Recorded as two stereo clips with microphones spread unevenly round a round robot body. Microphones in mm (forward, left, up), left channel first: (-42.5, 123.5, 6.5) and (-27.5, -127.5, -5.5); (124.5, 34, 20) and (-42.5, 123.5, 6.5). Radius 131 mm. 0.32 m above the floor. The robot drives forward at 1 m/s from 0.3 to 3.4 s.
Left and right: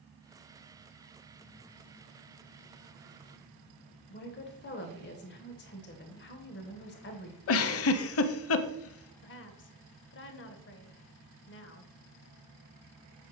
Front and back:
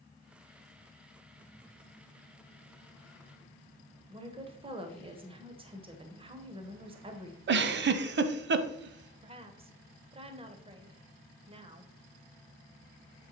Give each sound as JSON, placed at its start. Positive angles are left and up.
{"t": 4.1, "sound": "a woman speaking", "azimuth_deg": 115, "distance_m": 1.2}
{"t": 7.5, "sound": "a giggle", "azimuth_deg": 130, "distance_m": 0.7}
{"t": 9.2, "sound": "a woman speaking", "azimuth_deg": 110, "distance_m": 1.1}